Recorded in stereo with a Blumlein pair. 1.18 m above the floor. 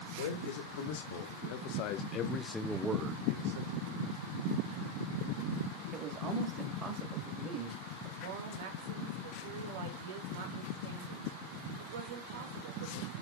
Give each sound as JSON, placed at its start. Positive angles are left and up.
{"t": 0.2, "sound": "a man speaking", "azimuth_deg": 60, "distance_m": 1.8}
{"t": 5.9, "sound": "a man speaking", "azimuth_deg": -30, "distance_m": 1.8}
{"t": 8.2, "sound": "a woman speaking", "azimuth_deg": -55, "distance_m": 1.9}